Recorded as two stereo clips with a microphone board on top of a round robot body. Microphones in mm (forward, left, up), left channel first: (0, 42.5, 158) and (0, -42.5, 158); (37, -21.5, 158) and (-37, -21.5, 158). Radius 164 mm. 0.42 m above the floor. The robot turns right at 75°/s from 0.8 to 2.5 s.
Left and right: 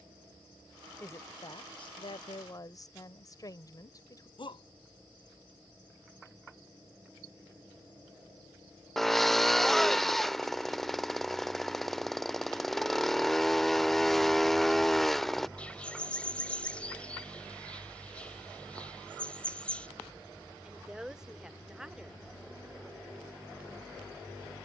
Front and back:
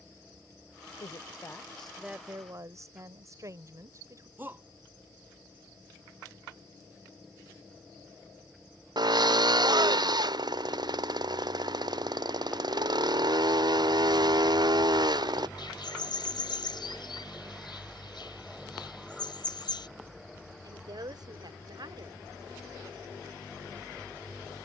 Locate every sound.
1.0 s a woman speaking: 20° left; by 4.3 s 135° left
4.4 s a shout: 115° left
9.0 s a drill: 175° left
15.6 s a bird: 10° left
20.6 s a woman speaking: 175° right